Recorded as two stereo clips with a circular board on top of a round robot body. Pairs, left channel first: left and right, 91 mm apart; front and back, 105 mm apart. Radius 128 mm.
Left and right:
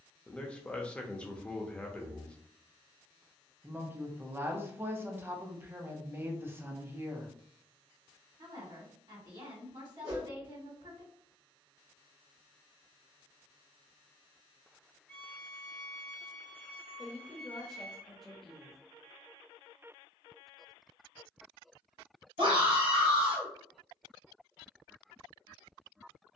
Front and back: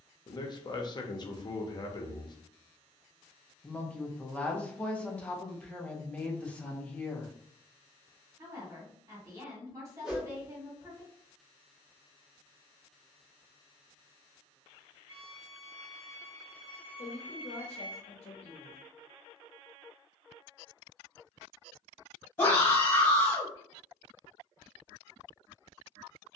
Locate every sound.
0.3 s a man speaking: 15° left, 0.8 m
3.6 s a woman speaking: 65° right, 0.7 m
8.4 s a woman speaking: 125° right, 1.7 m
10.0 s a whoosh: 100° right, 1.5 m
15.1 s a violin: 155° left, 1.0 m
17.0 s a woman speaking: 5° left, 0.8 m
22.4 s a scream: 70° right, 1.5 m